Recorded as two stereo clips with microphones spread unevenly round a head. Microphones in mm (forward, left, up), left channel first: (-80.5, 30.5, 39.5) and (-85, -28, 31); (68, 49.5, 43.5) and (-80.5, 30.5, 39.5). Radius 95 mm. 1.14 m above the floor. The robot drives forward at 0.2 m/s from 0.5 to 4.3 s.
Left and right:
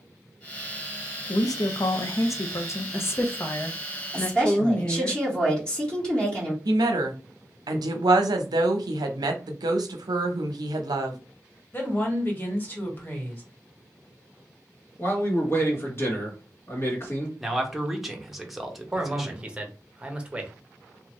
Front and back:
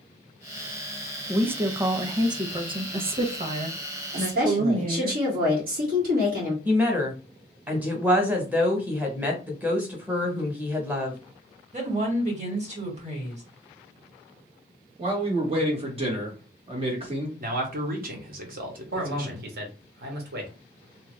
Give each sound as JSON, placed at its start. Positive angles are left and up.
{"t": 1.3, "sound": "a woman speaking", "azimuth_deg": 105, "distance_m": 0.6}
{"t": 4.1, "sound": "a woman speaking", "azimuth_deg": 165, "distance_m": 1.7}
{"t": 6.7, "sound": "a woman speaking", "azimuth_deg": -90, "distance_m": 0.7}
{"t": 11.7, "sound": "a woman speaking", "azimuth_deg": 145, "distance_m": 2.0}
{"t": 15.0, "sound": "a man speaking", "azimuth_deg": 135, "distance_m": 1.7}
{"t": 17.4, "sound": "a man speaking", "azimuth_deg": -175, "distance_m": 1.1}
{"t": 18.9, "sound": "a man speaking", "azimuth_deg": -165, "distance_m": 1.1}